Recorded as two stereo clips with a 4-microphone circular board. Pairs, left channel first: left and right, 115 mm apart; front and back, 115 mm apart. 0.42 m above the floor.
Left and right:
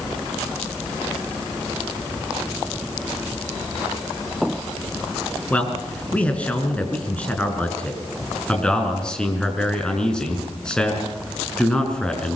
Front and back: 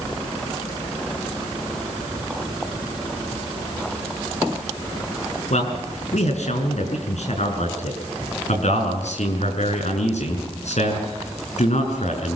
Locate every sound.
5.5 s a man speaking: 10° left, 5 m
8.5 s a man speaking: 5° left, 6 m